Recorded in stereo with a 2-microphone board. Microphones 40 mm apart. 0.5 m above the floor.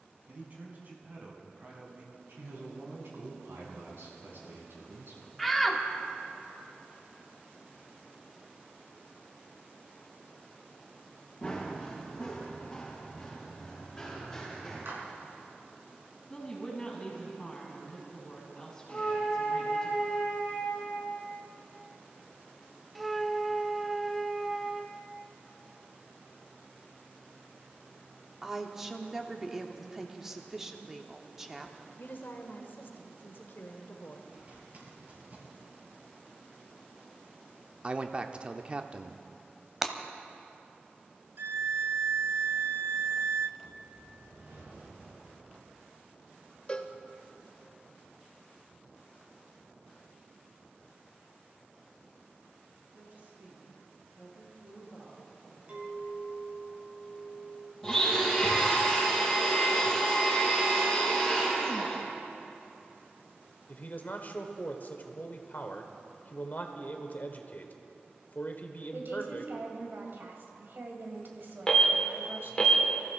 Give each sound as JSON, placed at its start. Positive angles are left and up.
{"t": 0.3, "sound": "a man speaking", "side_deg": -50, "distance_m": 4.0}
{"t": 2.3, "sound": "a man speaking", "side_deg": -75, "distance_m": 4.5}
{"t": 5.4, "sound": "a shout", "side_deg": 5, "distance_m": 1.3}
{"t": 11.4, "sound": "running footsteps", "side_deg": 5, "distance_m": 3.5}
{"t": 14.8, "sound": "a clap", "side_deg": -70, "distance_m": 5.5}
{"t": 16.3, "sound": "a woman speaking", "side_deg": 20, "distance_m": 4.0}
{"t": 18.9, "sound": "a flute", "side_deg": 30, "distance_m": 3.5}
{"t": 22.9, "sound": "a flute", "side_deg": 0, "distance_m": 0.5}
{"t": 28.4, "sound": "a woman speaking", "side_deg": -10, "distance_m": 1.1}
{"t": 32.0, "sound": "a woman speaking", "side_deg": 60, "distance_m": 1.7}
{"t": 34.3, "sound": "a zipper", "side_deg": -40, "distance_m": 6.0}
{"t": 37.8, "sound": "a man speaking", "side_deg": -30, "distance_m": 0.8}
{"t": 39.8, "sound": "breaking glass", "side_deg": -5, "distance_m": 1.0}
{"t": 41.4, "sound": "a violin", "side_deg": -65, "distance_m": 0.5}
{"t": 43.6, "sound": "a whoosh", "side_deg": -65, "distance_m": 4.0}
{"t": 46.7, "sound": "a cowbell", "side_deg": 25, "distance_m": 0.8}
{"t": 52.9, "sound": "a woman speaking", "side_deg": -55, "distance_m": 5.5}
{"t": 55.7, "sound": "a clink", "side_deg": -35, "distance_m": 3.5}
{"t": 57.8, "sound": "a blender", "side_deg": 10, "distance_m": 5.0}
{"t": 63.7, "sound": "a man speaking", "side_deg": 45, "distance_m": 1.5}
{"t": 68.9, "sound": "a woman speaking", "side_deg": -65, "distance_m": 2.5}
{"t": 71.7, "sound": "an alarm", "side_deg": 15, "distance_m": 2.5}